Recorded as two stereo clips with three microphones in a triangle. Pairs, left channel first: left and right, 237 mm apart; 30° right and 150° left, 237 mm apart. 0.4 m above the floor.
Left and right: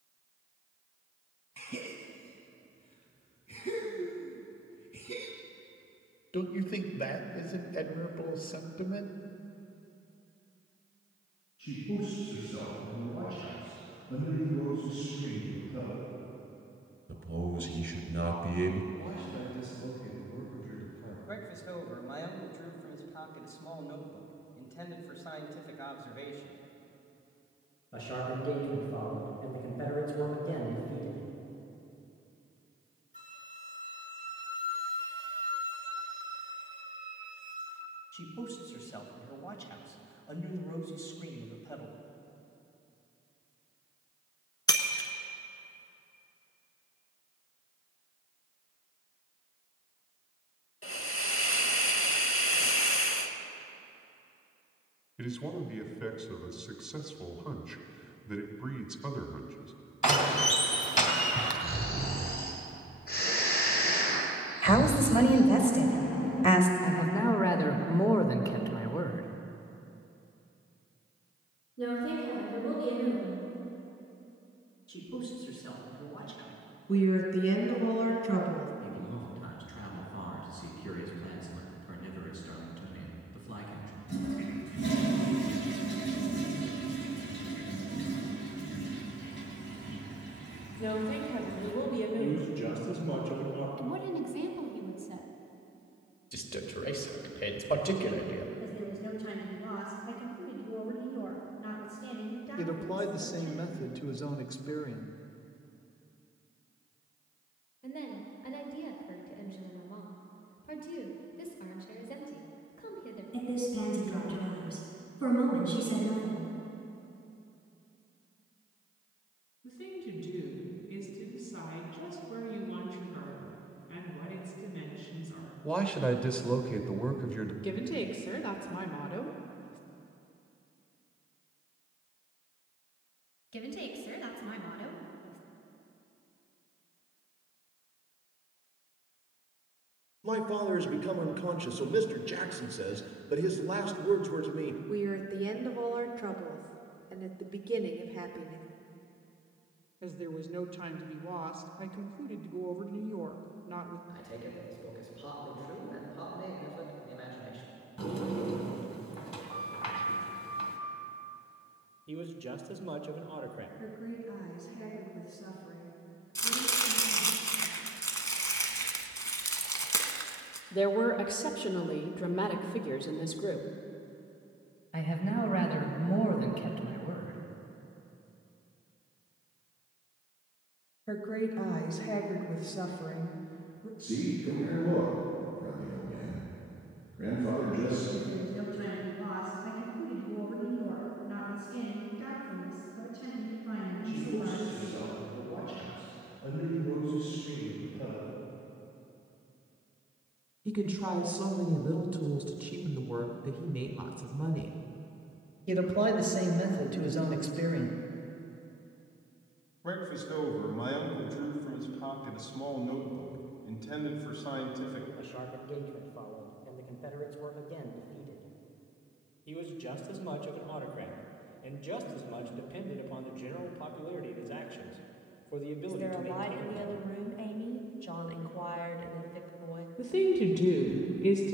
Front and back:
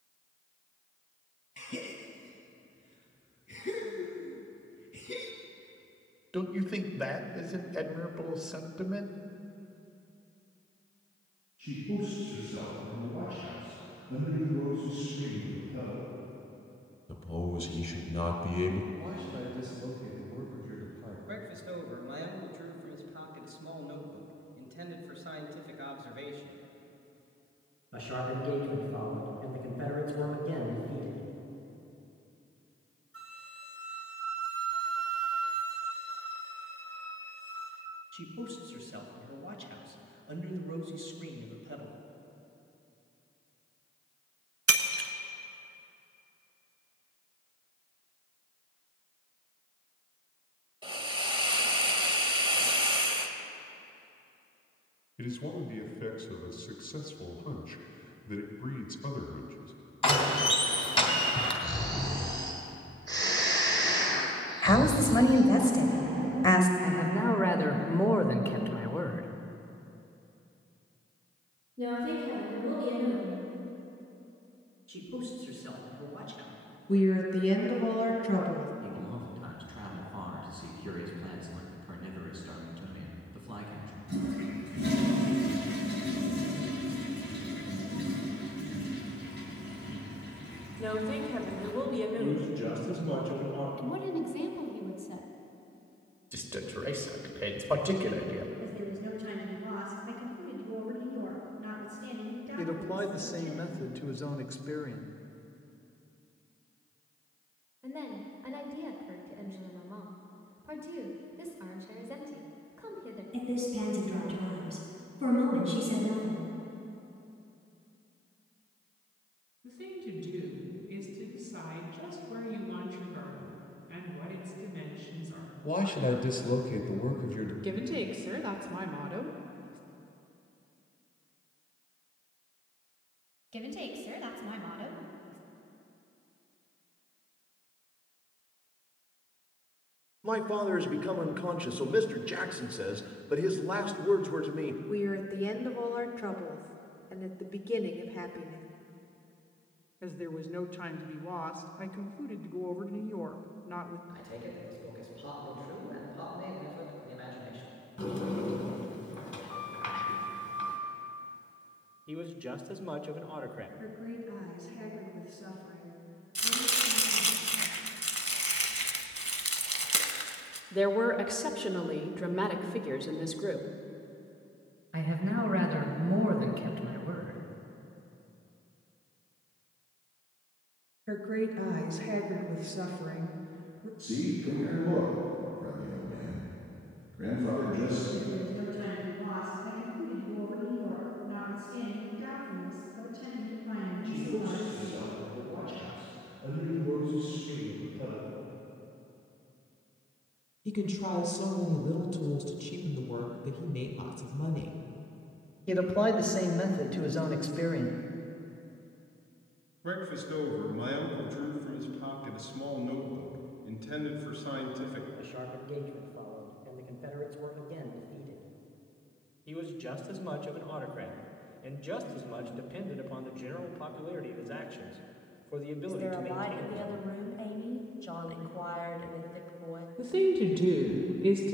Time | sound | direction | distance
1.6 | a gasp | 30° left | 2 m
6.3 | a man speaking | 65° left | 1.1 m
11.6 | a man speaking | 95° left | 6 m
17.1 | a man speaking | 100° right | 1.5 m
18.9 | a man speaking | 85° left | 2 m
21.3 | a man speaking | 165° left | 1.9 m
27.9 | a man speaking | 160° left | 5 m
33.1 | a flute | 145° left | 2 m
38.1 | a man speaking | 165° left | 2 m
44.7 | breaking glass | 160° left | 1.0 m
50.8 | a hiss | 85° left | 0.8 m
55.2 | a man speaking | 5° right | 1.2 m
60.0 | a door slam | 35° left | 2 m
61.6 | snoring | 45° left | 3 m
64.6 | a woman speaking | 35° left | 1.9 m
66.8 | a man speaking | 35° left | 0.9 m
71.8 | a woman speaking | 100° left | 5 m
74.9 | a man speaking | 160° left | 4 m
76.9 | a woman speaking | 30° left | 2.5 m
78.8 | a man speaking | 85° left | 3 m
84.1 | a toilet flushing | 115° left | 3 m
90.8 | a woman speaking | 60° left | 1.9 m
92.2 | a man speaking | 135° left | 5 m
93.8 | a woman speaking | 65° right | 1.3 m
96.3 | a man speaking | 75° left | 1.6 m
98.6 | a woman speaking | 160° left | 1.9 m
102.6 | a man speaking | 35° left | 0.9 m
107.8 | a woman speaking | 80° left | 1.4 m
113.3 | a woman speaking | 90° left | 5 m
119.6 | a woman speaking | 115° left | 4 m
125.6 | a man speaking | 5° left | 1.1 m
127.6 | a woman speaking | 120° left | 0.8 m
133.5 | a woman speaking | 95° left | 1.9 m
140.2 | a man speaking | 130° right | 1.0 m
144.9 | a woman speaking | 90° right | 0.8 m
150.0 | a woman speaking | 100° right | 0.8 m
154.1 | a man speaking | 165° left | 4 m
158.0 | a sliding door | 25° left | 1.8 m
162.1 | a man speaking | 130° right | 0.9 m
163.8 | a woman speaking | 160° left | 3.5 m
166.3 | chopping | 165° left | 0.9 m
170.7 | a woman speaking | 55° left | 0.8 m
174.9 | a man speaking | 140° left | 1.7 m
181.1 | a woman speaking | 155° left | 1.9 m
184.0 | a man speaking | 140° left | 5.5 m
188.1 | a woman speaking | 100° left | 4 m
194.0 | a man speaking | 90° left | 4.5 m
200.7 | a woman speaking | 15° right | 1.5 m
205.7 | a man speaking | 110° right | 1.4 m
209.8 | a man speaking | 160° left | 2 m
215.2 | a man speaking | 140° left | 1.2 m
219.5 | a man speaking | 55° left | 1.5 m
225.9 | a woman speaking | 45° left | 1.5 m
230.0 | a woman speaking | 105° left | 0.9 m